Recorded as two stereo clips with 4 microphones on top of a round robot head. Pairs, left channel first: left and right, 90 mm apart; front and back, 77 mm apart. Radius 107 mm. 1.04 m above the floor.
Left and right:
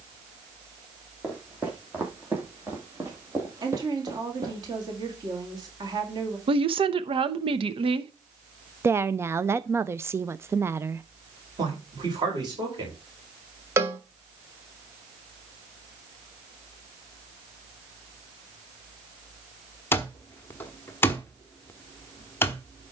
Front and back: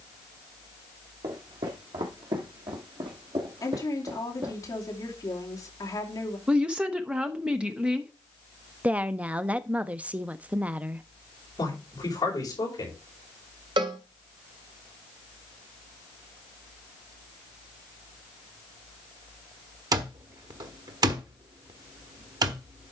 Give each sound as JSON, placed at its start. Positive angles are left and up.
{"t": 1.2, "sound": "footsteps", "azimuth_deg": -165, "distance_m": 3.0}
{"t": 3.6, "sound": "a woman speaking", "azimuth_deg": -45, "distance_m": 2.5}
{"t": 6.5, "sound": "a woman speaking", "azimuth_deg": -105, "distance_m": 0.9}
{"t": 8.8, "sound": "a woman speaking", "azimuth_deg": -130, "distance_m": 0.5}
{"t": 11.6, "sound": "a man speaking", "azimuth_deg": -45, "distance_m": 5.0}
{"t": 13.8, "sound": "a cowbell", "azimuth_deg": -150, "distance_m": 0.9}
{"t": 19.9, "sound": "an alarm clock", "azimuth_deg": 150, "distance_m": 0.8}